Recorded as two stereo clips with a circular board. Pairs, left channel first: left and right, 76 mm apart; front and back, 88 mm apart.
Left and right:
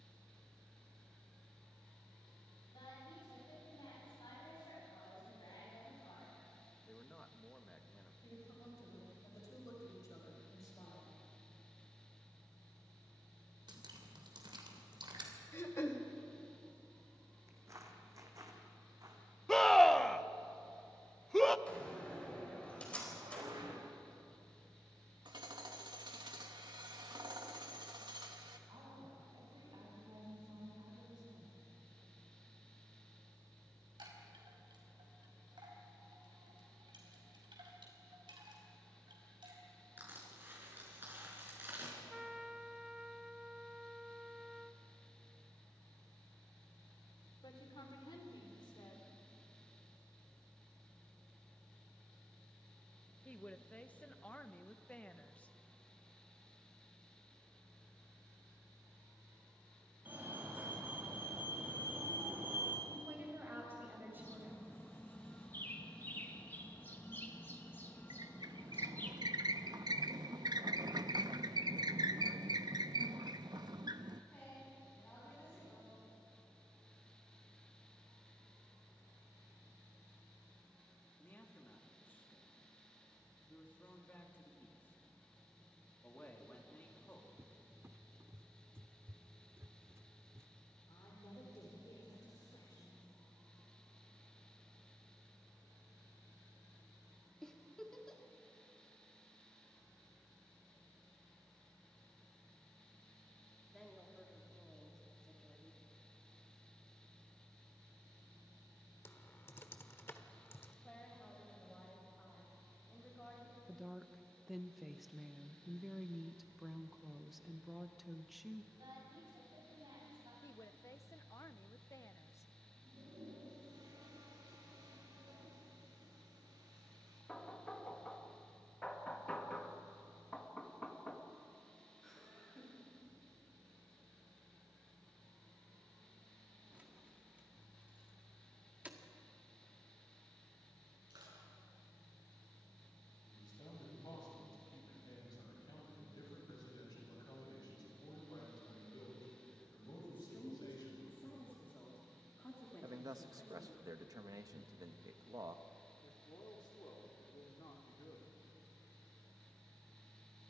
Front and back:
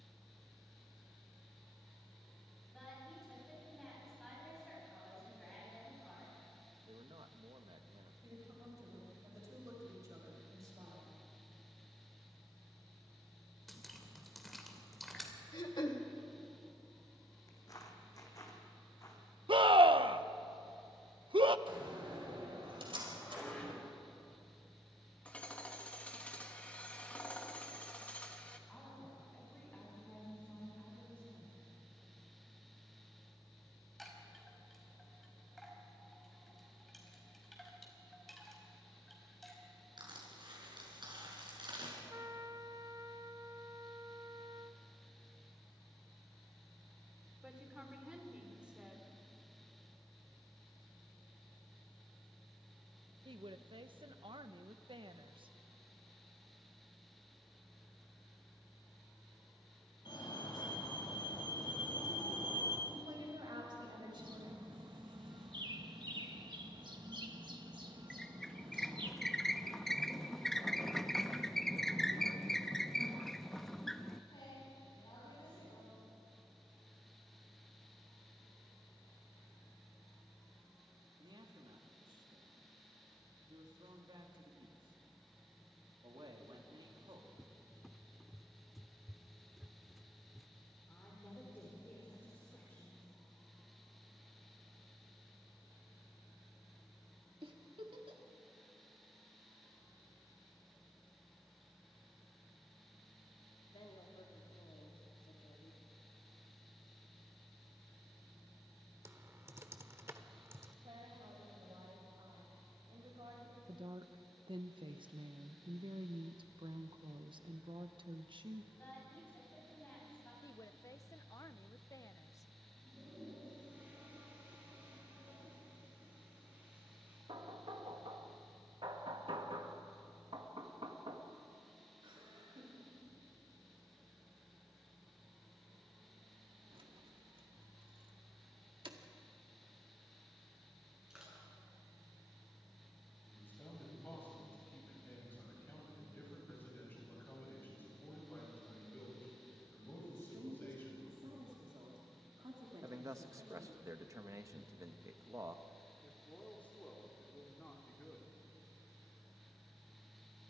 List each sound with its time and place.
2.7 s a woman speaking: 85° left, 9 m
6.9 s a man speaking: 170° left, 1.3 m
8.2 s a woman speaking: 130° left, 5 m
13.7 s dripping: 90° right, 3 m
15.5 s throat clearing: 35° left, 1.9 m
17.5 s footsteps: 45° right, 3 m; by 19.2 s 50° right, 4 m
19.5 s a scream: 175° left, 0.8 m
21.7 s a door slam: 165° left, 4.5 m
23.1 s dishes clattering: 75° right, 3 m
25.2 s hammering: 75° right, 1.6 m
28.7 s a woman speaking: 75° right, 7.5 m
34.0 s a chime: 90° right, 4.5 m
40.0 s crushing: 155° right, 5 m
42.1 s a trumpet: 165° right, 0.5 m
47.4 s a woman speaking: 100° left, 4 m
53.2 s a woman speaking: 160° left, 0.8 m
60.0 s a fire alarm: 30° right, 4.5 m
62.9 s a woman speaking: 155° right, 6.5 m
64.2 s a bird: 155° left, 1.7 m
68.1 s a squeak: 85° right, 0.7 m
74.3 s a woman speaking: 25° left, 9.5 m
81.2 s a man speaking: 155° left, 3 m
87.4 s a cupboard door: 95° right, 0.9 m
90.9 s a woman speaking: 65° left, 4 m
97.4 s a giggle: 170° left, 2 m
103.7 s a woman speaking: straight ahead, 3.5 m
109.0 s typing on a keyboard: 135° left, 1.1 m
110.8 s a woman speaking: 160° left, 7 m
113.7 s a woman speaking: straight behind, 1.1 m
118.7 s a woman speaking: 70° right, 6.5 m
120.4 s a woman speaking: 45° left, 0.7 m
122.8 s a toilet flushing: 110° right, 8 m
127.3 s knocking: 165° left, 1.5 m
132.0 s laughter: 175° left, 9 m
136.7 s keys jangling: 160° right, 1.8 m
141.1 s crushing: 100° right, 8 m
143.3 s a man speaking: 65° left, 8.5 m
150.1 s a woman speaking: 150° left, 2.5 m
152.8 s a man speaking: 130° right, 1.2 m
156.0 s a man speaking: 70° left, 3.5 m